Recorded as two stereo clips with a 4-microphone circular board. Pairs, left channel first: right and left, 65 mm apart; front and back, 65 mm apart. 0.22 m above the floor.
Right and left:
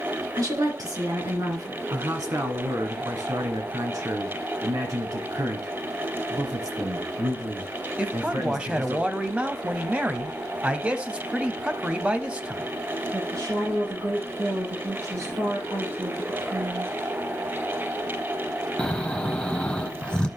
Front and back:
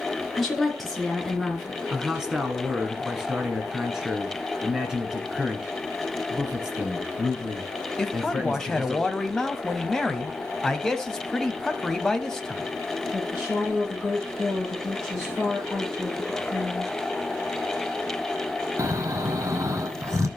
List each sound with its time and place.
0.4 s a woman speaking: 90° left, 3.5 m
1.9 s a man speaking: 100° left, 2 m
8.0 s a man speaking: 70° left, 1.0 m
13.1 s a woman speaking: 90° left, 7.5 m
18.8 s snoring: 165° right, 0.9 m